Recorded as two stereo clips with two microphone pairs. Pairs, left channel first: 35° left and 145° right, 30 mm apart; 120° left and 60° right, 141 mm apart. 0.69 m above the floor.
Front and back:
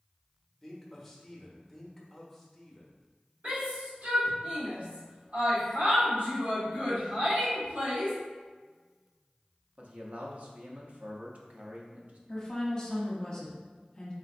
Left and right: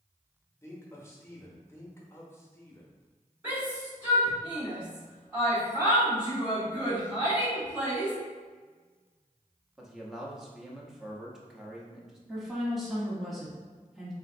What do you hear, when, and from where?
0.6 s a man speaking: 110° left, 0.9 m
3.4 s a shout: 135° right, 1.7 m
9.8 s a man speaking: 145° right, 0.8 m
12.3 s a woman speaking: 25° left, 1.1 m